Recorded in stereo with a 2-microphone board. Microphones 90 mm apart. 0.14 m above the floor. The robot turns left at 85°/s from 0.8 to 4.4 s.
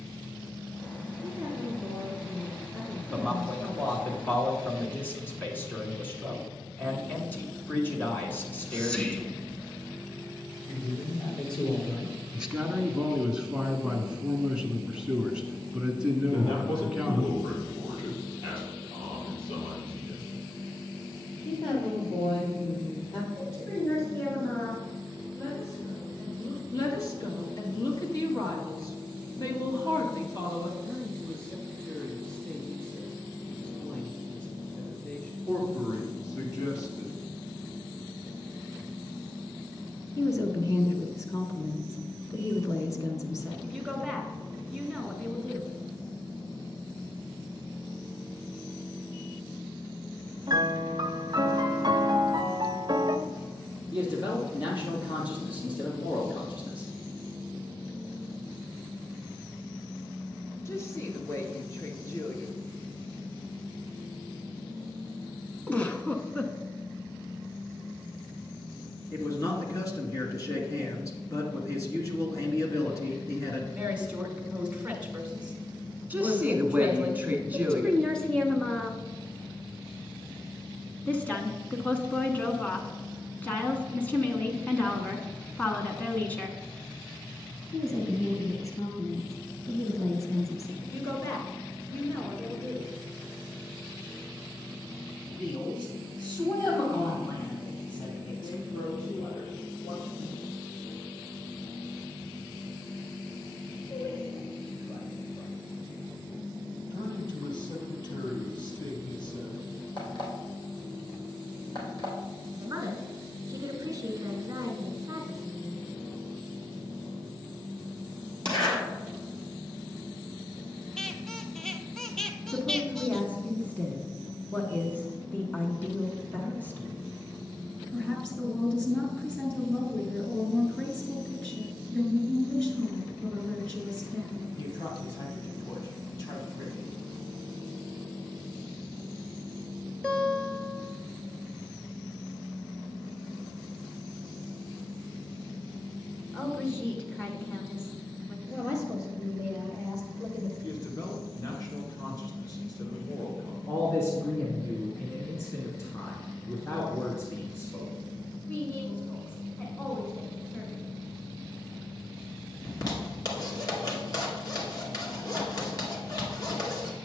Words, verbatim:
The muffling cloth had fallen from the disc space during the stroke, and empty, frigid eyes stared into it. It's over. A scattering volley was fired by the foremost of the pursuers, but it did no harm. That wasn't countable. Ask Tom and someone needed. He's that little boy who happened to be nurse the other night. Let us go and look. Let us go and look at the arrivals. They will hardly follow a turn to a Secretary of State instead of explaining his interpretation. Porphyry suggested. He was open-handed with his compliments, but he would lay his guns himself. If you go back, you know what they will do. He has developed national consciousness instead of moral consciousness. Just see the way you treat Julian. It was not the custom here to shake hands, but with his usual amiability, he had... Mary Stuart composed French verses. Just well, see the way you treat Julian. This done, the postboy drove off. Giles, Mister Maylie, and Oliver followed at their leisure. He was open-handed with his compliments, but he would lay his guns himself. If you go back, you know what they will do. Beals, swim on land. Turning to a Secretary of State, he said. Mother, you can appreciate your anxiety and sadness in me. Suppose we ask instead, what is the ideal barrister? Perhaps the world does not present a lovelier or more graceful picture than the English home of a virtuous family. You dropped his hydrogen torch, Charlie Cricket. Oh, Brigitte, cried the Countess. What am I supposed to do, may I ask? Look at it. He has developed national consciousness instead of moral consciousness. All this Graham knew in an instant of time, without words being spoken. Being Eagle's folks had always been conservative.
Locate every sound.
1.2 s a woman speaking: 25° right, 1.8 m; by 4.1 s 90° left, 1.8 m
3.1 s a man speaking: 5° right (ahead or behind), 1.5 m; by 9.3 s 20° left (ahead or behind), 1.5 m
8.3 s whispering: 10° left (ahead or behind), 1.1 m
10.7 s a man speaking: 60° left (ahead or behind), 3.5 m
12.3 s a man speaking: 5° right (ahead or behind), 1.5 m
16.3 s a man speaking: 65° left (ahead or behind), 3.5 m
21.4 s a woman speaking: 70° left (ahead or behind), 4 m
23.4 s a woman speaking: 30° left (ahead or behind), 2 m
25.3 s a woman speaking: 35° left (ahead or behind), 2.5 m
26.7 s a woman speaking: 45° left (ahead or behind), 2 m
30.8 s a man speaking: 15° left (ahead or behind), 2.5 m
35.5 s a man speaking: 40° left (ahead or behind), 2.5 m
40.2 s a woman speaking: 35° left (ahead or behind), 1.3 m
43.6 s a woman speaking: 10° left (ahead or behind), 1.2 m
50.5 s a piano: 50° right (ahead or behind), 0.7 m
53.9 s a man speaking: 55° left (ahead or behind), 3.5 m
60.6 s a woman speaking: 30° left (ahead or behind), 1.9 m
65.7 s a giggle: 15° left (ahead or behind), 0.9 m
69.1 s a man speaking: 40° left (ahead or behind), 1.8 m
73.8 s a woman speaking: 15° right (ahead or behind), 1.6 m
76.1 s a woman speaking: 20° right (ahead or behind), 1.1 m
77.5 s a woman speaking: 10° left (ahead or behind), 1.1 m
81.1 s a woman speaking: 20° left (ahead or behind), 1.1 m
87.7 s a woman speaking: 35° left (ahead or behind), 2 m
90.8 s a woman speaking: 40° left (ahead or behind), 2 m
95.4 s a woman speaking: 45° left (ahead or behind), 2.5 m
98.4 s a woman speaking: 65° left (ahead or behind), 2.5 m
100.2 s a snare drum: 65° left (ahead or behind), 4 m
103.9 s a man speaking: 55° left (ahead or behind), 3 m
106.9 s a man speaking: 50° left (ahead or behind), 3 m
110.0 s an alarm clock: 65° left (ahead or behind), 3 m
112.5 s a woman speaking: 40° right (ahead or behind), 1.3 m
118.5 s a zipper: 55° left (ahead or behind), 1.9 m
121.0 s a squeak: 5° left (ahead or behind), 0.7 m
122.5 s a woman speaking: 20° left (ahead or behind), 1.1 m
127.9 s a woman speaking: 15° left (ahead or behind), 2.5 m
134.6 s a man speaking: 50° left (ahead or behind), 3 m
140.0 s a guitar: 15° left (ahead or behind), 1.6 m
146.3 s a woman speaking: 25° left (ahead or behind), 1.7 m
148.5 s a woman speaking: 35° left (ahead or behind), 2.5 m
150.6 s a man speaking: 45° left (ahead or behind), 1.9 m
153.7 s a man speaking: 30° left (ahead or behind), 1.5 m
158.5 s a woman speaking: 25° left (ahead or behind), 1.7 m
162.7 s a zipper: 45° left (ahead or behind), 2.5 m